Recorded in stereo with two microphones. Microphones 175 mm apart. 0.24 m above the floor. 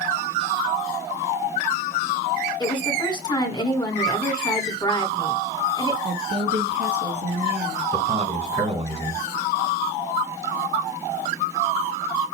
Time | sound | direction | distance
2.6 | a woman speaking | 25° left (ahead or behind) | 2 m
6.0 | a woman speaking | 75° right (ahead or behind) | 4 m
7.9 | a man speaking | 40° right (ahead or behind) | 2.0 m